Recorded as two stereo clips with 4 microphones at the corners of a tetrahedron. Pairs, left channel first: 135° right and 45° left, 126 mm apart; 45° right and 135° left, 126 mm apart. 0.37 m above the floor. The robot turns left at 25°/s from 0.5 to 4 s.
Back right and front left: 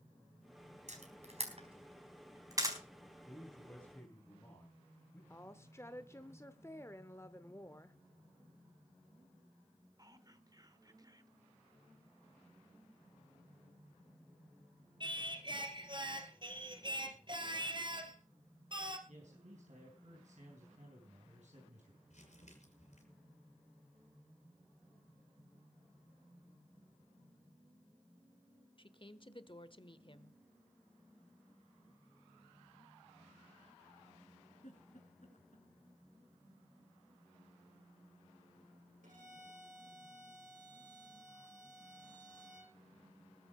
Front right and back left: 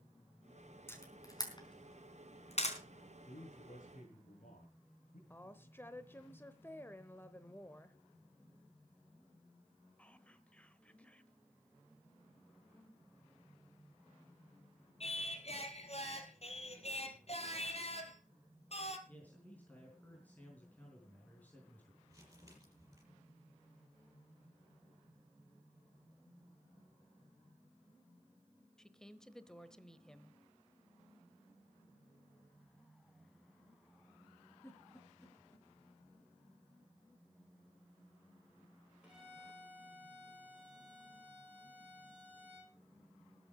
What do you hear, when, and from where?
0.9 s a camera shutter: 25° left, 4 m; by 2.8 s 20° right, 4 m
3.2 s a man speaking: 50° right, 5 m; by 5.2 s 70° right, 5 m
5.3 s a woman speaking: 90° right, 0.8 m
10.0 s whispering: 25° left, 1.4 m
15.0 s singing: 5° right, 2.0 m
19.1 s a man speaking: 30° left, 4 m
22.1 s crumpling: 160° right, 5 m
28.8 s a woman speaking: 125° right, 1.1 m
34.6 s a giggle: 115° right, 4 m
39.0 s a violin: 55° left, 8.5 m